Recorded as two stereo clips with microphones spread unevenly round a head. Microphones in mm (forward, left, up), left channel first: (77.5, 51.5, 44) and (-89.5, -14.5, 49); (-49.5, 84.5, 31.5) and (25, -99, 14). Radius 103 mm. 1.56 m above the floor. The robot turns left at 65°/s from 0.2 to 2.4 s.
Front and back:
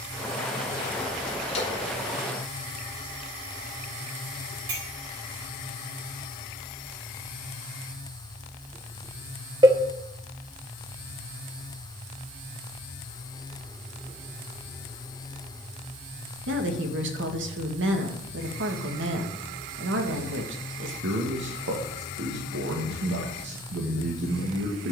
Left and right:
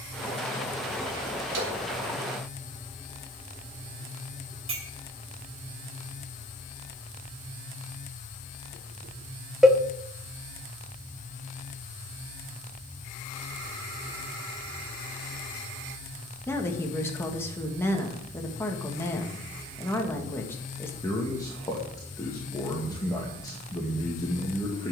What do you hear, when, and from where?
1.5 s a splash: 35° right, 5 m; by 1.7 s 45° right, 5 m
4.7 s a clink: 125° right, 4 m
9.6 s a cowbell: 165° right, 1.0 m
16.5 s a woman speaking: 170° right, 2 m
21.0 s a man speaking: 175° right, 2 m